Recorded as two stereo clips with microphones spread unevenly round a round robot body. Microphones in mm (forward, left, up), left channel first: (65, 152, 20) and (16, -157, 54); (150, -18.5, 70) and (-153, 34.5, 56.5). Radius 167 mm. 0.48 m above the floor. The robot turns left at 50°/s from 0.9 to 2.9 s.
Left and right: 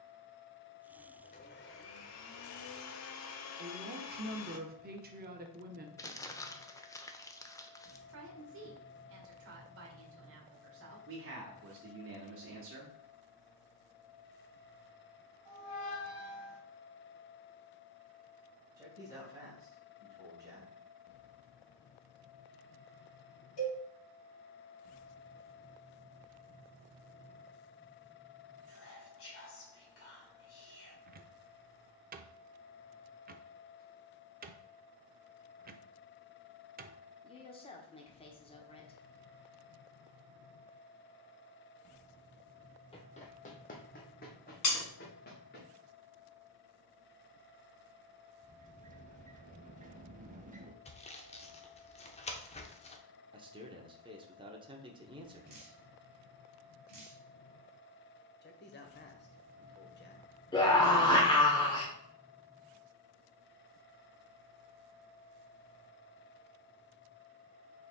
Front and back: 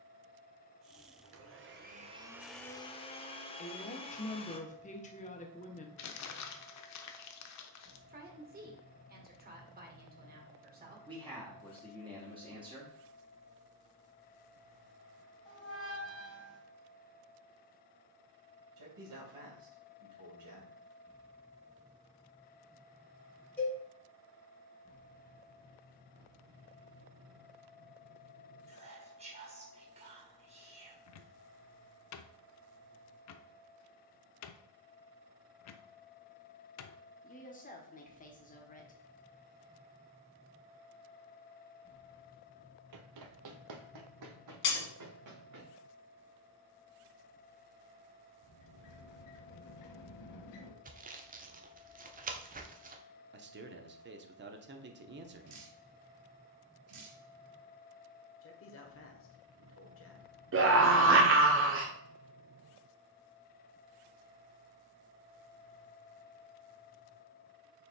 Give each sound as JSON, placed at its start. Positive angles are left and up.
{"t": 1.2, "sound": "a blender", "azimuth_deg": 145, "distance_m": 0.8}
{"t": 3.6, "sound": "a woman speaking", "azimuth_deg": -55, "distance_m": 1.0}
{"t": 6.0, "sound": "crumpling", "azimuth_deg": 5, "distance_m": 0.8}
{"t": 8.1, "sound": "a woman speaking", "azimuth_deg": -140, "distance_m": 2.0}
{"t": 11.1, "sound": "a man speaking", "azimuth_deg": -130, "distance_m": 1.4}
{"t": 15.4, "sound": "a squeak", "azimuth_deg": 80, "distance_m": 3.5}
{"t": 18.8, "sound": "a man speaking", "azimuth_deg": 180, "distance_m": 3.0}
{"t": 23.6, "sound": "a cowbell", "azimuth_deg": 75, "distance_m": 3.5}
{"t": 28.7, "sound": "whispering", "azimuth_deg": 110, "distance_m": 2.0}
{"t": 31.1, "sound": "a cupboard door", "azimuth_deg": -35, "distance_m": 0.6}
{"t": 37.2, "sound": "a woman speaking", "azimuth_deg": 35, "distance_m": 1.3}
{"t": 42.9, "sound": "running footsteps", "azimuth_deg": 155, "distance_m": 0.6}
{"t": 44.6, "sound": "breaking glass", "azimuth_deg": 40, "distance_m": 1.8}
{"t": 48.4, "sound": "a sliding door", "azimuth_deg": -35, "distance_m": 0.6}
{"t": 50.9, "sound": "sawing", "azimuth_deg": 130, "distance_m": 0.9}
{"t": 53.3, "sound": "a man speaking", "azimuth_deg": -175, "distance_m": 0.9}
{"t": 55.5, "sound": "dripping", "azimuth_deg": -160, "distance_m": 4.0}
{"t": 58.4, "sound": "a man speaking", "azimuth_deg": 35, "distance_m": 1.6}
{"t": 60.5, "sound": "a scream", "azimuth_deg": 145, "distance_m": 1.0}